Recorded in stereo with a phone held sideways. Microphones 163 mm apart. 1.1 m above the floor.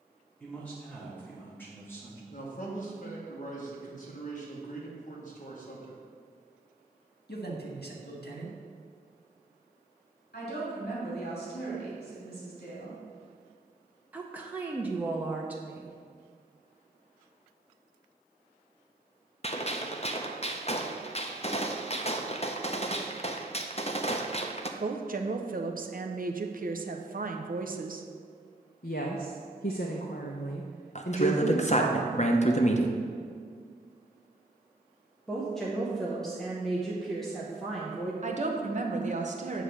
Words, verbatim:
You must have the option of such. Now, from this fact arises a consideration of great importance to our subject. You've then been accepted, Lieutenant. I don't remember the austerity, said Missus Dale. How kind you all are to me. Both General Phillips and Major Pierce have fine voices. Yes, he said inquiringly. A thrill of excitement ran through the meeting. Both General Phillips and Major Pierce have fine voices. I don't remember the austerity.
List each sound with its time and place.
0.4 s a man speaking: 10° left (ahead or behind), 3 m; by 2.2 s 15° left (ahead or behind), 2 m
2.3 s a man speaking: 50° left (ahead or behind), 1.3 m
7.3 s a man speaking: 80° left, 1.4 m
10.3 s a woman speaking: 65° left (ahead or behind), 2.5 m
14.1 s a woman speaking: 10° right (ahead or behind), 0.6 m
19.4 s a gunshot: 40° left (ahead or behind), 0.5 m
24.8 s a woman speaking: 55° right (ahead or behind), 0.7 m
28.8 s a woman speaking: 70° left (ahead or behind), 0.6 m
30.9 s a man speaking: 45° left (ahead or behind), 0.7 m
35.3 s a woman speaking: centre (ahead or behind), 0.9 m
38.2 s a woman speaking: 45° right (ahead or behind), 0.9 m